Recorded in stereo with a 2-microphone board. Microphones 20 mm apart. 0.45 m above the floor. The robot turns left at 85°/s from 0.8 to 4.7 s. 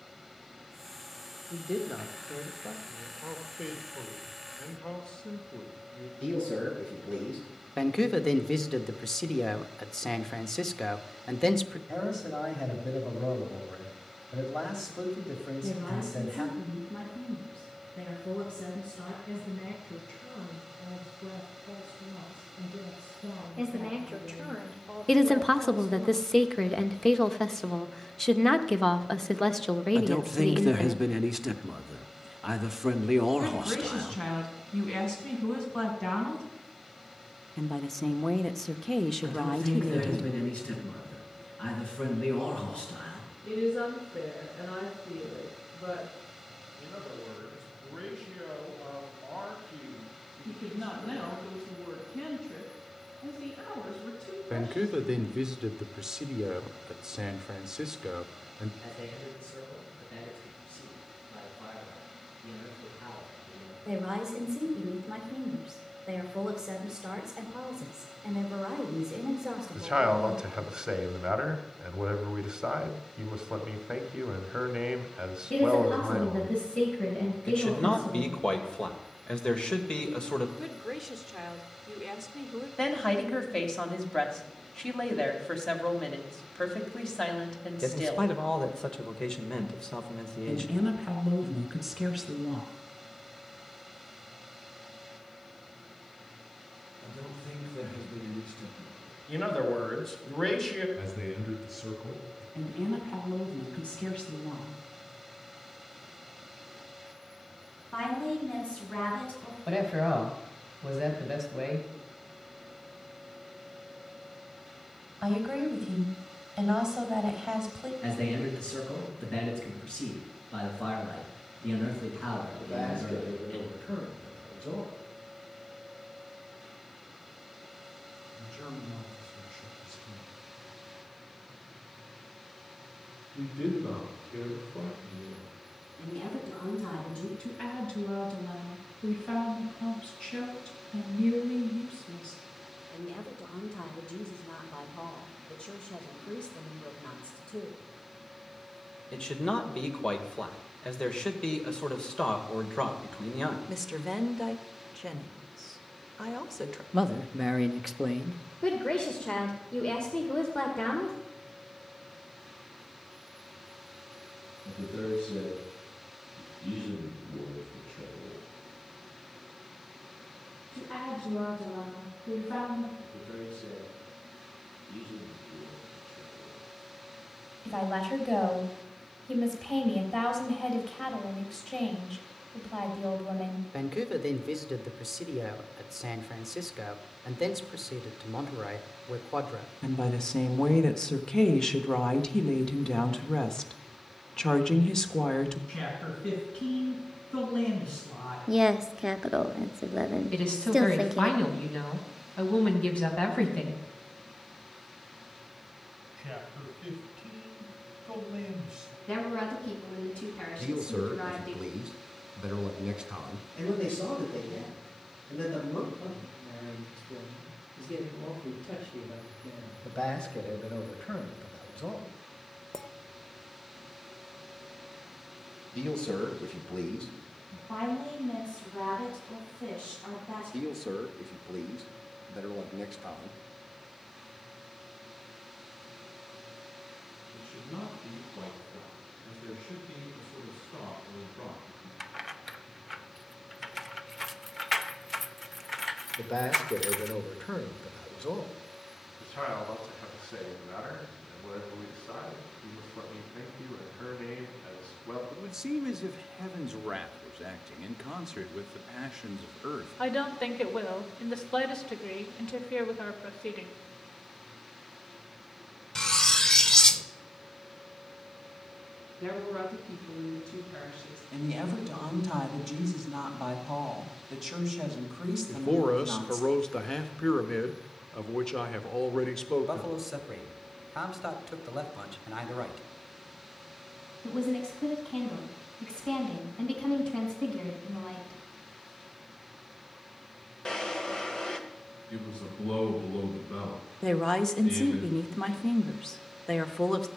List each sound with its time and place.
1.5 s a man speaking: 15° right, 1.4 m; by 3.1 s 155° right, 1.4 m
3.2 s a man speaking: 115° right, 1.4 m; by 6.1 s 120° left, 1.4 m
6.2 s a man speaking: 75° left (ahead or behind), 8 m
7.8 s a man speaking: 25° left (ahead or behind), 0.8 m
11.9 s a man speaking: 35° left (ahead or behind), 2.5 m
15.6 s a woman speaking: 75° left (ahead or behind), 4 m
19.2 s a woman speaking: 80° left, 6 m
23.6 s a woman speaking: 5° left (ahead or behind), 1.6 m
25.1 s a woman speaking: 20° left (ahead or behind), 0.8 m
29.9 s a man speaking: 10° right (ahead or behind), 0.8 m
33.4 s a woman speaking: 45° left (ahead or behind), 4.5 m
37.6 s a woman speaking: 10° left (ahead or behind), 0.7 m
39.2 s a man speaking: 75° left (ahead or behind), 4.5 m
43.4 s a woman speaking: 70° left (ahead or behind), 6.5 m
46.8 s a man speaking: 20° left (ahead or behind), 3 m
50.5 s a woman speaking: 60° left (ahead or behind), 4 m
54.5 s a man speaking: 20° right (ahead or behind), 0.9 m
58.8 s a man speaking: 75° left (ahead or behind), 6.5 m
63.9 s a woman speaking: 15° right (ahead or behind), 2.5 m
69.8 s a man speaking: 30° right (ahead or behind), 1.5 m
75.5 s a woman speaking: 80° left, 8 m
77.5 s a man speaking: 55° left (ahead or behind), 1.8 m
80.6 s a woman speaking: 5° left (ahead or behind), 1.4 m
82.8 s a woman speaking: 35° left (ahead or behind), 2 m
87.8 s a man speaking: 30° left (ahead or behind), 1.4 m
90.5 s a woman speaking: centre (ahead or behind), 2 m
97.0 s a man speaking: 80° left, 6.5 m
99.3 s a man speaking: 30° left (ahead or behind), 3 m
101.0 s a man speaking: 10° left (ahead or behind), 2.5 m
102.5 s a woman speaking: 70° left (ahead or behind), 4.5 m
107.9 s a woman speaking: 80° left, 5.5 m
109.7 s a man speaking: centre (ahead or behind), 1.7 m
115.2 s a woman speaking: 20° right (ahead or behind), 3 m
118.0 s a man speaking: 45° left (ahead or behind), 5 m
122.6 s a man speaking: 85° left, 8 m
128.3 s a man speaking: 30° left (ahead or behind), 2.5 m
133.3 s a man speaking: 55° left (ahead or behind), 9 m
136.0 s a woman speaking: 70° left (ahead or behind), 5 m
137.4 s a woman speaking: 50° left (ahead or behind), 5.5 m
142.9 s a woman speaking: 60° left (ahead or behind), 1.9 m
149.1 s a man speaking: 45° left (ahead or behind), 1.7 m
153.7 s a woman speaking: 5° left (ahead or behind), 1.3 m
156.9 s a man speaking: centre (ahead or behind), 0.7 m
158.6 s a woman speaking: 50° left (ahead or behind), 1.5 m
164.7 s a man speaking: 50° left (ahead or behind), 9.5 m
170.7 s a woman speaking: 50° left (ahead or behind), 6.5 m
173.0 s a man speaking: 75° left (ahead or behind), 5 m
177.7 s a woman speaking: 20° left (ahead or behind), 3 m
183.7 s a man speaking: centre (ahead or behind), 1.1 m
189.8 s a woman speaking: 35° left (ahead or behind), 1.0 m
195.7 s a man speaking: 70° left (ahead or behind), 5.5 m
198.5 s a woman speaking: 20° right (ahead or behind), 0.7 m
200.3 s a woman speaking: 75° left (ahead or behind), 2.5 m
206.2 s a man speaking: 20° right (ahead or behind), 3 m
209.1 s a woman speaking: 75° left (ahead or behind), 5.5 m
210.6 s a man speaking: 35° right (ahead or behind), 1.9 m
213.6 s a man speaking: 85° left, 9.5 m
216.0 s a man speaking: 55° left (ahead or behind), 8 m
219.8 s a man speaking: 55° left (ahead or behind), 2 m
222.7 s a clink: 35° left (ahead or behind), 0.8 m
225.7 s a man speaking: 55° left (ahead or behind), 2.5 m
227.7 s a woman speaking: 75° left (ahead or behind), 9.5 m
230.5 s a man speaking: 5° left (ahead or behind), 1.0 m
237.3 s a man speaking: 75° left (ahead or behind), 6 m
242.0 s keys jangling: centre (ahead or behind), 0.6 m
246.2 s a man speaking: 40° left (ahead or behind), 1.5 m
249.2 s a man speaking: 55° left (ahead or behind), 4 m
255.3 s a man speaking: 20° right (ahead or behind), 1.0 m
260.0 s a woman speaking: 45° left (ahead or behind), 1.5 m
265.9 s cutlery clinking: 30° left (ahead or behind), 0.5 m
269.2 s a woman speaking: 60° left (ahead or behind), 4.5 m
271.3 s a woman speaking: 5° left (ahead or behind), 2.5 m
275.5 s a man speaking: 25° left (ahead or behind), 0.9 m
279.6 s a man speaking: 5° right (ahead or behind), 1.5 m
284.2 s a woman speaking: 50° left (ahead or behind), 3.5 m
290.6 s a drawer: 35° left (ahead or behind), 1.4 m
292.1 s a man speaking: 80° left, 5 m
294.0 s a woman speaking: 25° left (ahead or behind), 1.1 m